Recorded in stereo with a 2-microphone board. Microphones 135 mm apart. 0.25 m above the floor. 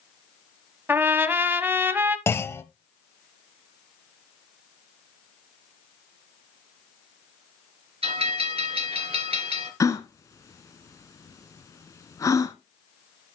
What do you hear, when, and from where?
0.9 s a trumpet: 15° right (ahead or behind), 0.8 m
2.3 s a clunk: 20° left (ahead or behind), 0.7 m
8.0 s a bell: 50° right (ahead or behind), 3 m
9.8 s a gasp: 25° left (ahead or behind), 0.8 m